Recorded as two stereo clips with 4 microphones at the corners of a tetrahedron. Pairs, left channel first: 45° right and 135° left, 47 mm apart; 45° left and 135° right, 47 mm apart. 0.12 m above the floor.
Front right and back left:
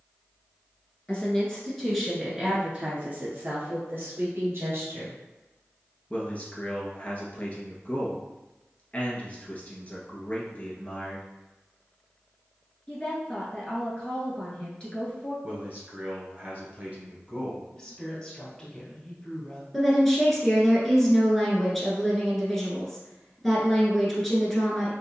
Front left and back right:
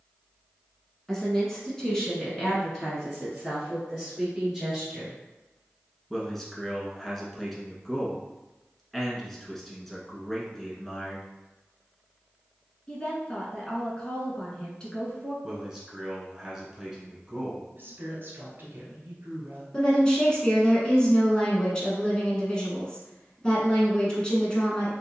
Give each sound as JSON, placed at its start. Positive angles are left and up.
{"t": 1.1, "sound": "a woman speaking", "azimuth_deg": -25, "distance_m": 1.3}
{"t": 6.1, "sound": "a man speaking", "azimuth_deg": -40, "distance_m": 1.2}
{"t": 12.9, "sound": "a woman speaking", "azimuth_deg": -10, "distance_m": 1.4}
{"t": 15.4, "sound": "a man speaking", "azimuth_deg": 155, "distance_m": 1.6}
{"t": 17.8, "sound": "a woman speaking", "azimuth_deg": -115, "distance_m": 1.7}
{"t": 19.7, "sound": "a woman speaking", "azimuth_deg": 25, "distance_m": 1.1}